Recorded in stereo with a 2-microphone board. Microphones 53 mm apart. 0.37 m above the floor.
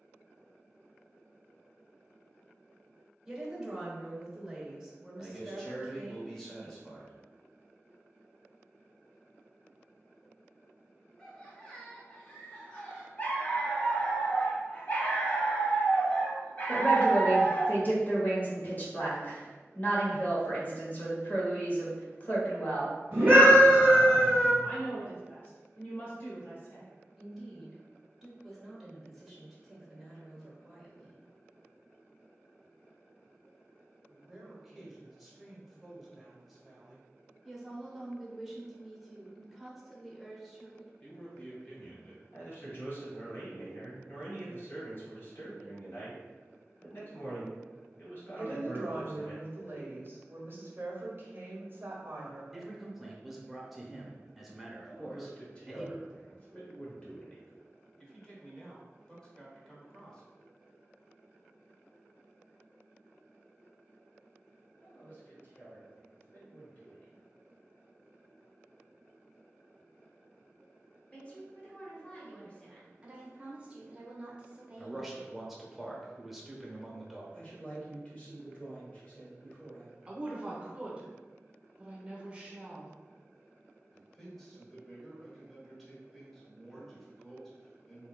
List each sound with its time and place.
3.2 s a woman speaking: 10° right (ahead or behind), 1.1 m
5.2 s a man speaking: 5° left (ahead or behind), 1.2 m
11.2 s laughter: 15° left (ahead or behind), 0.8 m
13.2 s a dog barking: 30° left (ahead or behind), 0.7 m
16.7 s a woman speaking: 35° left (ahead or behind), 1.2 m
23.1 s a scream: 25° right (ahead or behind), 1.3 m
24.6 s a woman speaking: 30° left (ahead or behind), 1.6 m
27.2 s a woman speaking: 5° left (ahead or behind), 1.2 m
34.1 s a man speaking: 5° left (ahead or behind), 1.1 m
37.5 s a woman speaking: centre (ahead or behind), 0.8 m
41.0 s a man speaking: 20° left (ahead or behind), 1.9 m
42.3 s a man speaking: 45° left (ahead or behind), 1.8 m
48.3 s a woman speaking: 45° right (ahead or behind), 1.2 m
52.5 s a man speaking: 5° right (ahead or behind), 0.9 m
54.9 s a man speaking: 20° left (ahead or behind), 1.1 m
58.0 s a man speaking: 15° left (ahead or behind), 1.0 m
64.8 s a man speaking: 30° left (ahead or behind), 1.3 m
71.1 s a woman speaking: 25° left (ahead or behind), 1.4 m
73.0 s a woman speaking: 20° right (ahead or behind), 0.8 m
74.8 s a man speaking: 5° right (ahead or behind), 0.9 m
77.3 s a man speaking: 30° left (ahead or behind), 1.7 m
80.1 s a woman speaking: 20° right (ahead or behind), 0.9 m
83.9 s a man speaking: 5° left (ahead or behind), 1.4 m